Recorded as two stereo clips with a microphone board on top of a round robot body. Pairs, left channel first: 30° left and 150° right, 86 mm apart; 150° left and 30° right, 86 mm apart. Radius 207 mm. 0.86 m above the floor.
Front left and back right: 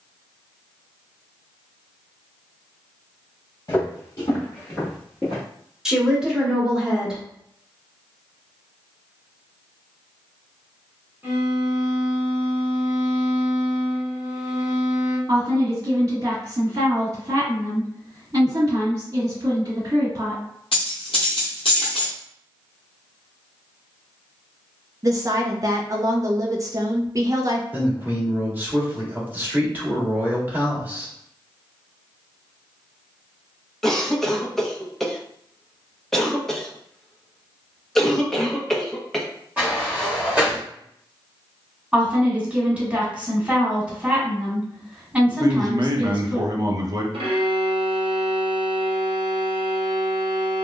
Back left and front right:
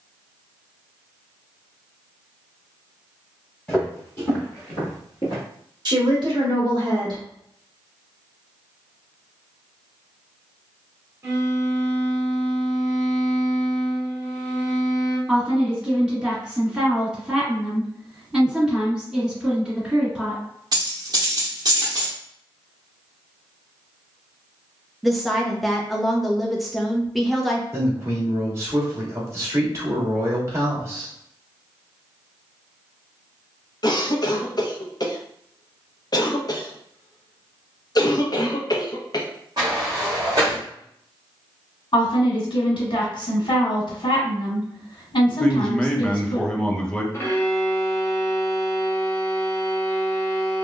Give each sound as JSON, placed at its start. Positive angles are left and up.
{"t": 3.7, "sound": "footsteps", "azimuth_deg": 80, "distance_m": 1.7}
{"t": 5.8, "sound": "a woman speaking", "azimuth_deg": -70, "distance_m": 1.4}
{"t": 11.2, "sound": "a violin", "azimuth_deg": -90, "distance_m": 1.8}
{"t": 15.3, "sound": "a woman speaking", "azimuth_deg": -110, "distance_m": 2.0}
{"t": 20.7, "sound": "a dropped coin", "azimuth_deg": 15, "distance_m": 0.6}
{"t": 25.0, "sound": "a woman speaking", "azimuth_deg": -120, "distance_m": 0.7}
{"t": 27.7, "sound": "a man speaking", "azimuth_deg": -85, "distance_m": 1.7}
{"t": 33.8, "sound": "a cough", "azimuth_deg": 115, "distance_m": 1.0}
{"t": 39.6, "sound": "a sliding door", "azimuth_deg": -75, "distance_m": 0.8}
{"t": 41.9, "sound": "a woman speaking", "azimuth_deg": 135, "distance_m": 1.9}
{"t": 45.4, "sound": "a man speaking", "azimuth_deg": -135, "distance_m": 0.8}
{"t": 47.1, "sound": "a violin", "azimuth_deg": -150, "distance_m": 0.5}